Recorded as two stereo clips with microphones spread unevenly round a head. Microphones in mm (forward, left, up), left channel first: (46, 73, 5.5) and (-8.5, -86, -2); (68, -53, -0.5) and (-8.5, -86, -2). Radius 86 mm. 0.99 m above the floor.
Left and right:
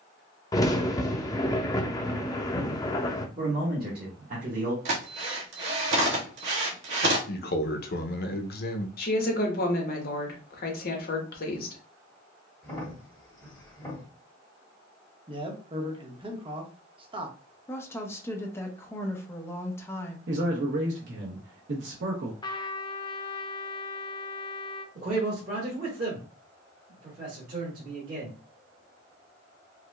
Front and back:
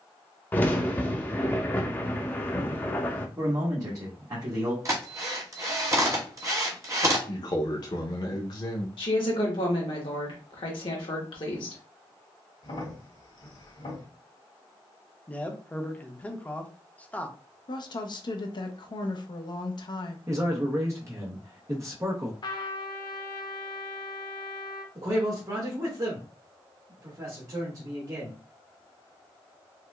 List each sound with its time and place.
0.5 s a crack: 50° left, 0.5 m
3.4 s a man speaking: 120° right, 1.4 m
4.8 s a drill: 110° right, 1.3 m
7.3 s a man speaking: 65° left, 0.6 m
9.0 s a woman speaking: 45° left, 1.1 m
12.6 s a crack: 5° left, 1.7 m
15.3 s a man speaking: 50° right, 0.9 m
17.7 s a woman speaking: 5° right, 0.8 m
20.3 s a man speaking: 100° right, 0.9 m
22.4 s a trumpet: 15° left, 0.6 m
24.9 s a man speaking: 125° right, 1.5 m